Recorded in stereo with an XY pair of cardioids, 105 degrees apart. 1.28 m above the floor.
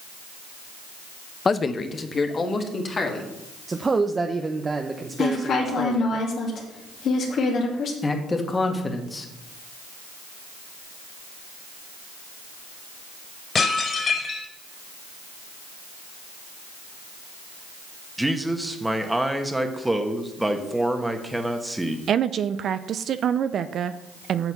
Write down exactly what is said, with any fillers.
Husbandry disappeared almost entirely. Suppose that even then the conspiracy... I have cried till I have no eyes left. It is queer that a person... Act of confidence. Jesus, my eyes I close, thy form I cannot see. Emma Jane practiced it on Rebecca, and Rebecca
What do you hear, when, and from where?
1.4 s a man speaking: 35° left, 0.7 m; by 3.3 s 40° left, 2.5 m
3.7 s a man speaking: 25° right, 0.9 m
5.2 s a woman speaking: 60° left, 3 m
8.0 s a man speaking: 20° left, 2.0 m
13.6 s dishes clattering: 45° left, 4 m
18.2 s a man speaking: 10° right, 1.6 m
22.1 s a woman speaking: 55° right, 0.5 m